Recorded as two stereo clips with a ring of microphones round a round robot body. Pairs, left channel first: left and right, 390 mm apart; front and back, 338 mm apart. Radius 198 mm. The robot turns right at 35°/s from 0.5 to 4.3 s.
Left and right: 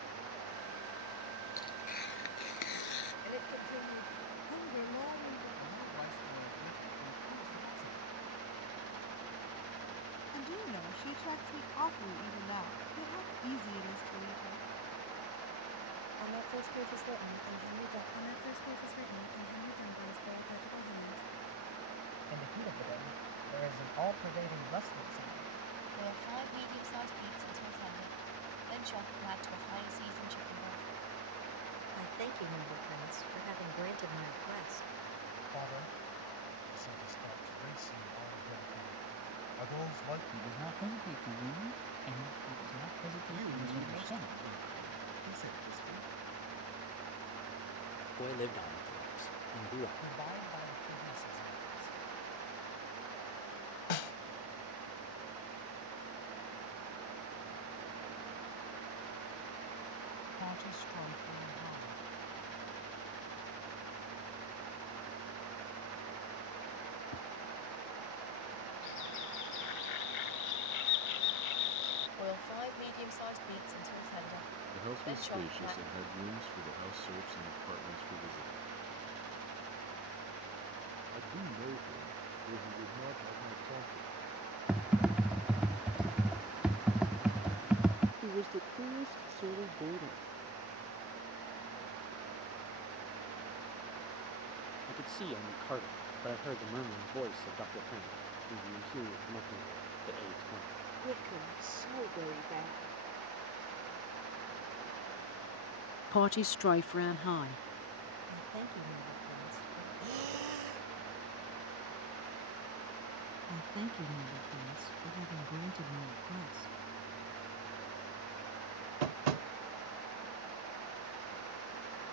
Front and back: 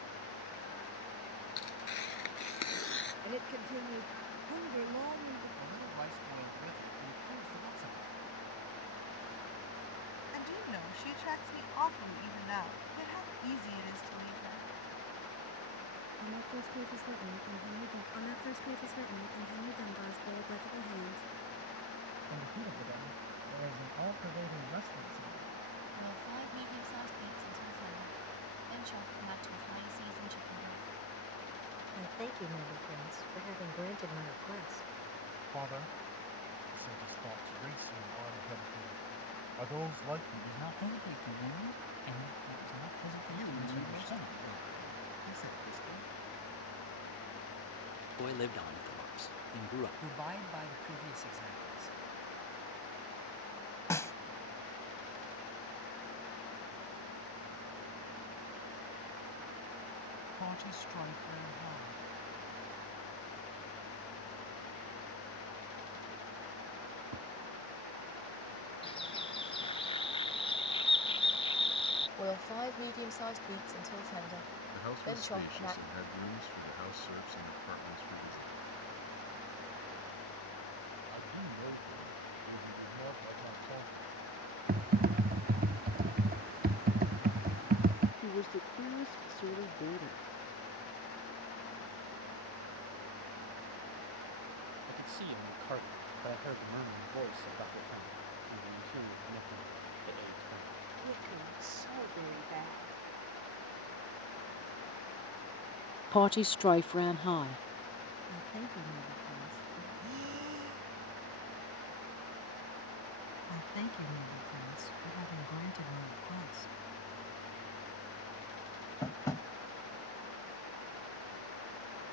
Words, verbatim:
And it continued, hunger longing for only rice boiled with and close to Betsy. And do you know, she attracts me awfully even now, yet how easy it is to leave her. On that first page was written in Henry Dun- on that first page was written in Henry Dunbar's bold, legible hand. In the heat of the day, there is an all-pervading rustling sound. There were five medium-sized beats into a thunder, then chopped back to a highly seasoned chicken broth. I thank you, noble prince, for having granted my request. Father, Jacinta's thoughts racing on ahead of him, are those like you? It does not benefit you, Henry, and it does not hesitate to misunderstand. He said Kristen. The boy lived on with the orcs and grew up. Provide by the previous examples. Party strife ran high. There were five medium-sized beats until thunder. The house was spacious and had rooms for the house serfs and apartments for visitors. I do know him, though he was not of my company. He was the queerest sort of boarder. I could see on the carpet, but I heard the murmuring voice of Doctor Frank, and the interior connecting the A twenty. Wickham, so very bad. Party strife ran high. I thank you, noble prince. I thank you, noble prince, for having granted my request.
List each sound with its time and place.
1.6 s tearing paper: 5° left; by 3.1 s 60° left
3.2 s a woman speaking: 105° left; by 5.5 s 140° left
5.6 s a man speaking: 140° left
10.3 s a woman speaking: 15° left
16.2 s a woman speaking: 110° right
18.1 s a woman speaking: 50° left
22.3 s a man speaking: 120° right
26.0 s a woman speaking: 125° right
31.9 s a woman speaking: 90° right
35.5 s a man speaking: 95° left
40.3 s a man speaking: straight ahead
43.3 s a man speaking: 45° right
48.2 s a man speaking: 25° left
50.0 s a man speaking: 90° left
53.9 s a snare drum: 80° left
60.4 s a woman speaking: 40° left
67.1 s a thud: 145° left
68.8 s a bird: 75° left
72.2 s a woman speaking: 80° left
74.7 s a man speaking: 15° right
81.1 s a man speaking: 160° right
84.7 s typing on a keyboard: 175° right
88.2 s a woman speaking: 25° right
94.9 s a man speaking: straight behind
101.0 s a woman speaking: 155° right
106.1 s a woman speaking: 65° left
108.3 s a woman speaking: 70° right
110.0 s breathing: 125° right
113.5 s a woman speaking: 10° right
119.0 s tapping: 80° right